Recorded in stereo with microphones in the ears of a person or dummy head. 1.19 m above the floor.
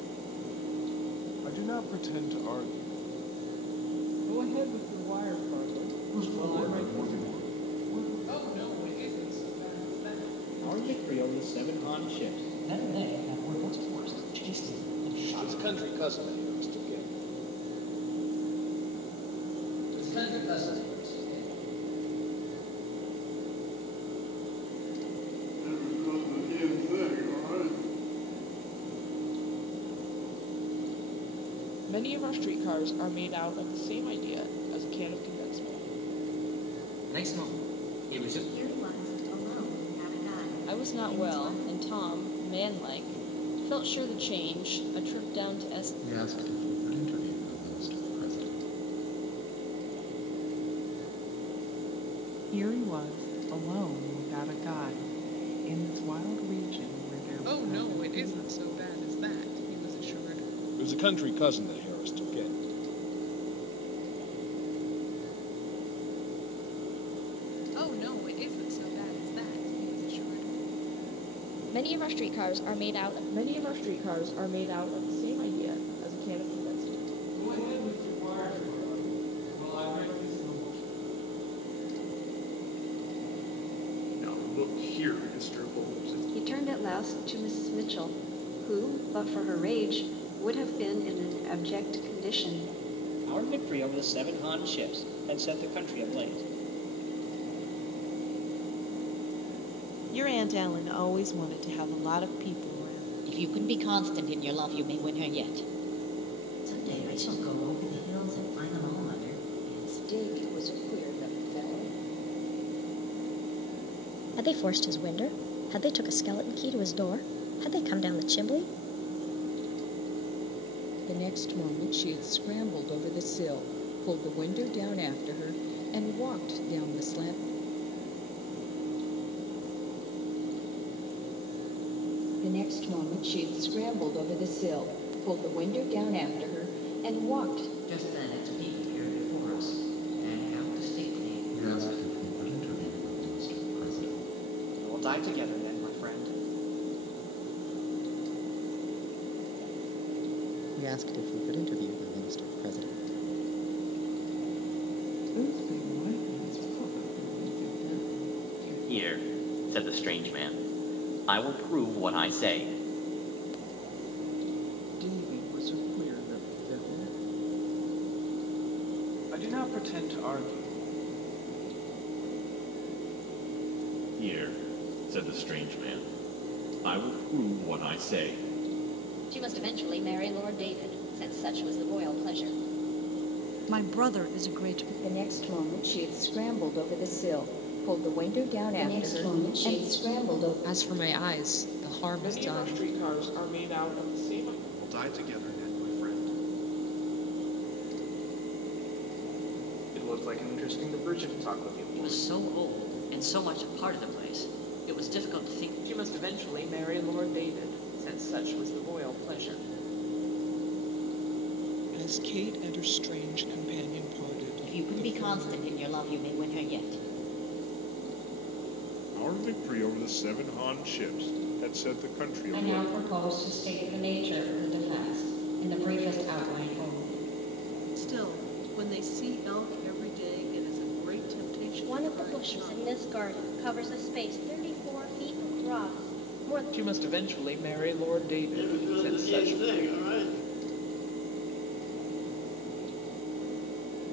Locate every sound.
1.4 s a man speaking: 20° left (ahead or behind), 1.1 m
4.3 s a man speaking: 45° right (ahead or behind), 1.7 m
6.1 s a man speaking: 25° right (ahead or behind), 7 m
8.3 s a woman speaking: 45° left (ahead or behind), 8.5 m
10.6 s a man speaking: 45° left (ahead or behind), 1.6 m
12.7 s a man speaking: 35° right (ahead or behind), 7.5 m
15.4 s a man speaking: 10° right (ahead or behind), 4 m
19.9 s a man speaking: 55° left (ahead or behind), 8 m
25.6 s a man speaking: 15° right (ahead or behind), 3.5 m
31.9 s a woman speaking: 30° left (ahead or behind), 1.1 m
37.1 s a man speaking: 10° right (ahead or behind), 4.5 m
38.5 s a woman speaking: 65° left (ahead or behind), 7 m
40.7 s a woman speaking: 25° left (ahead or behind), 1.3 m
46.0 s a man speaking: 65° left (ahead or behind), 5.5 m
52.5 s a woman speaking: 10° right (ahead or behind), 1.5 m
57.5 s a woman speaking: 55° right (ahead or behind), 1.0 m
60.8 s a man speaking: 40° left (ahead or behind), 0.5 m
67.8 s a woman speaking: 75° left (ahead or behind), 1.6 m
71.7 s a woman speaking: 30° left (ahead or behind), 0.8 m
73.3 s a woman speaking: 15° right (ahead or behind), 0.9 m
77.3 s a man speaking: 80° left, 10 m
84.2 s a man speaking: 65° left (ahead or behind), 3.5 m
86.3 s a woman speaking: centre (ahead or behind), 2.5 m
93.3 s a man speaking: 30° right (ahead or behind), 2.5 m
100.1 s a woman speaking: 35° left (ahead or behind), 0.8 m
103.3 s a woman speaking: 30° right (ahead or behind), 1.6 m
106.7 s a man speaking: 65° left (ahead or behind), 6.5 m
110.1 s a woman speaking: 25° left (ahead or behind), 3.5 m
114.4 s a woman speaking: 20° left (ahead or behind), 0.5 m
121.1 s a woman speaking: 20° left (ahead or behind), 1.2 m
132.4 s a woman speaking: centre (ahead or behind), 3 m
137.9 s a man speaking: 75° left (ahead or behind), 5.5 m
141.5 s a man speaking: 80° left, 7.5 m
144.8 s a man speaking: 25° right (ahead or behind), 2.5 m
150.8 s a man speaking: 20° right (ahead or behind), 0.9 m
155.3 s a woman speaking: 30° left (ahead or behind), 2.5 m
158.9 s a man speaking: 10° left (ahead or behind), 2 m
165.0 s a woman speaking: 85° right, 1.3 m
169.3 s a man speaking: 5° right (ahead or behind), 3.5 m
174.2 s a man speaking: 45° right (ahead or behind), 2.0 m
179.3 s a woman speaking: 5° right (ahead or behind), 3.5 m
183.7 s a woman speaking: 75° right (ahead or behind), 0.7 m
185.0 s a woman speaking: 15° left (ahead or behind), 2 m
188.8 s a woman speaking: 25° left (ahead or behind), 5.5 m
190.6 s a woman speaking: 15° left (ahead or behind), 1.2 m
192.2 s a woman speaking: 40° left (ahead or behind), 3.5 m
194.6 s a man speaking: 65° right (ahead or behind), 3 m
199.9 s a man speaking: 5° right (ahead or behind), 3.5 m
202.0 s a man speaking: 80° left, 3 m
205.8 s a woman speaking: 15° right (ahead or behind), 3 m
211.9 s a woman speaking: 30° right (ahead or behind), 0.7 m
214.6 s a woman speaking: 35° left (ahead or behind), 2.5 m
219.2 s a man speaking: 50° left (ahead or behind), 1.3 m
222.5 s a woman speaking: 25° right (ahead or behind), 9 m
228.0 s a woman speaking: 70° right (ahead or behind), 3 m
231.8 s a woman speaking: centre (ahead or behind), 3.5 m
236.7 s a woman speaking: 15° left (ahead or behind), 2.5 m
238.5 s a man speaking: 65° left (ahead or behind), 2.5 m